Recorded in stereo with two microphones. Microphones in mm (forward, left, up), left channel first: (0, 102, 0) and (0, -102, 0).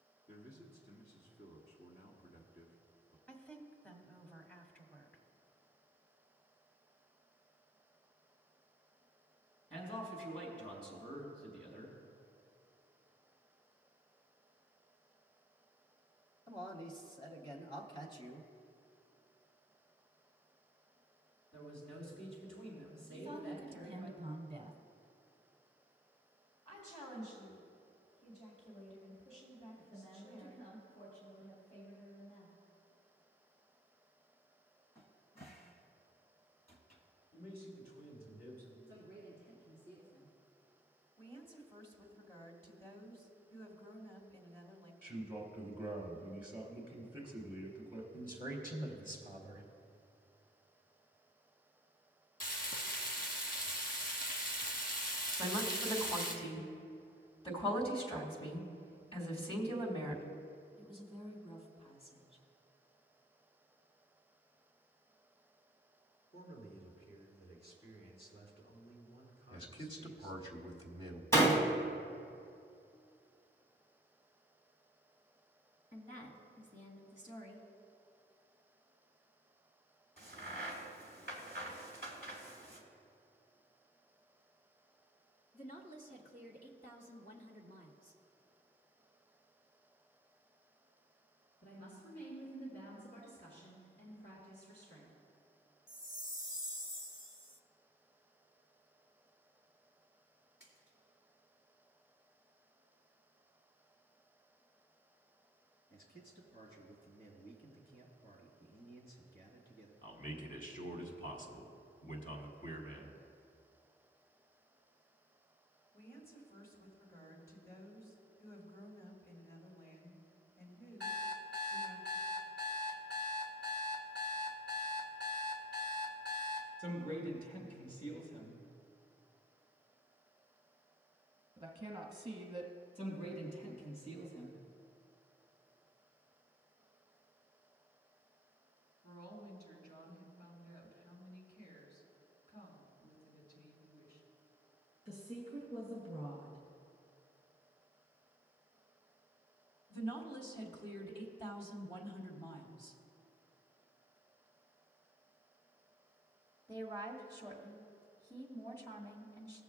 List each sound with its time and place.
0.3 s a man speaking: 45° left (ahead or behind), 1.6 m
3.3 s a woman speaking: 5° left (ahead or behind), 1.1 m
9.7 s a man speaking: 35° left (ahead or behind), 3.5 m
16.5 s a man speaking: 20° left (ahead or behind), 1.2 m
21.5 s a man speaking: 60° left (ahead or behind), 3 m
23.1 s a woman speaking: 30° right (ahead or behind), 1.1 m
26.6 s a woman speaking: 35° left (ahead or behind), 1.8 m
29.8 s a woman speaking: 40° left (ahead or behind), 4 m
35.0 s a cupboard door: 35° left (ahead or behind), 1.5 m
37.3 s a man speaking: 45° left (ahead or behind), 3 m
38.9 s a man speaking: 60° left (ahead or behind), 3 m
41.2 s a woman speaking: 15° left (ahead or behind), 1.5 m
45.0 s a man speaking: 10° right (ahead or behind), 1.5 m
48.1 s a man speaking: 45° left (ahead or behind), 2 m
52.4 s frying: 45° left (ahead or behind), 1.9 m
55.3 s a woman speaking: 25° left (ahead or behind), 1.9 m
60.8 s a woman speaking: 25° left (ahead or behind), 2.5 m
66.3 s a man speaking: 60° left (ahead or behind), 3 m
69.5 s a man speaking: 25° left (ahead or behind), 1.5 m
71.3 s a door slam: 15° left (ahead or behind), 1.3 m
75.9 s a woman speaking: 40° left (ahead or behind), 1.9 m
80.2 s a crack: 45° left (ahead or behind), 2.5 m
85.5 s a woman speaking: 45° left (ahead or behind), 1.4 m
91.6 s a woman speaking: 60° left (ahead or behind), 2.5 m
95.9 s a chime: 45° left (ahead or behind), 0.5 m
100.6 s a splash: 55° left (ahead or behind), 3.5 m
105.9 s a man speaking: 45° left (ahead or behind), 3 m
110.0 s a man speaking: 45° left (ahead or behind), 1.6 m
115.9 s a woman speaking: 50° left (ahead or behind), 2.5 m
121.0 s an alarm clock: 60° left (ahead or behind), 1.5 m
126.8 s a man speaking: 30° left (ahead or behind), 3.5 m
131.6 s a woman speaking: 20° right (ahead or behind), 1.5 m
132.9 s a man speaking: 35° left (ahead or behind), 3.5 m
139.0 s a woman speaking: 50° left (ahead or behind), 3 m
145.1 s a woman speaking: 35° left (ahead or behind), 2 m
149.9 s a woman speaking: 25° left (ahead or behind), 1.5 m
156.7 s a woman speaking: 15° left (ahead or behind), 1.5 m